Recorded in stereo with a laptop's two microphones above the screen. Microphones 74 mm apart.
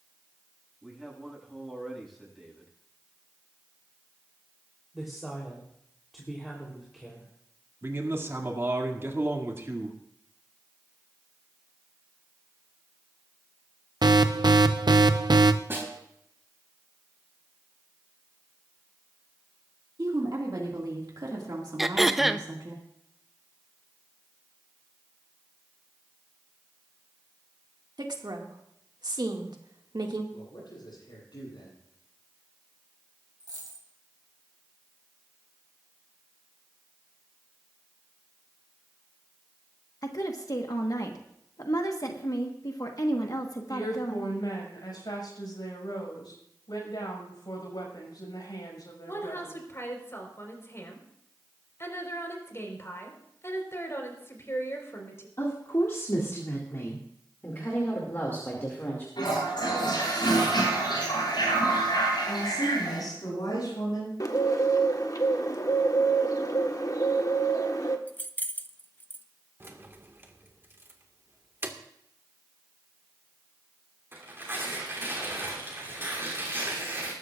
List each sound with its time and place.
0.8 s a man speaking: centre (ahead or behind), 8.5 m
4.9 s a woman speaking: 5° right (ahead or behind), 3.5 m
7.8 s a man speaking: 35° right (ahead or behind), 2.5 m
14.0 s an alarm: 70° right (ahead or behind), 0.8 m
15.7 s a snare drum: 30° right (ahead or behind), 3 m
20.0 s a woman speaking: 60° right (ahead or behind), 2 m
21.8 s throat clearing: 5° right (ahead or behind), 0.6 m
28.0 s a woman speaking: 70° right (ahead or behind), 1.9 m
30.3 s a man speaking: 80° left, 10 m
33.4 s a dropped coin: 55° right (ahead or behind), 2 m
40.0 s a woman speaking: 55° left (ahead or behind), 1.3 m
43.7 s a woman speaking: 65° left (ahead or behind), 6 m
49.1 s a woman speaking: 35° left (ahead or behind), 4 m
55.4 s a woman speaking: 40° left (ahead or behind), 2.5 m
57.4 s a woman speaking: 30° left (ahead or behind), 2 m
59.2 s a toilet flushing: 85° left, 9.5 m
62.2 s a woman speaking: 60° left (ahead or behind), 9.5 m
64.2 s a bird: 50° left (ahead or behind), 1.4 m
68.1 s keys jangling: 25° left (ahead or behind), 0.5 m
69.6 s keys jangling: 30° right (ahead or behind), 1.8 m
74.1 s tearing paper: 30° right (ahead or behind), 3 m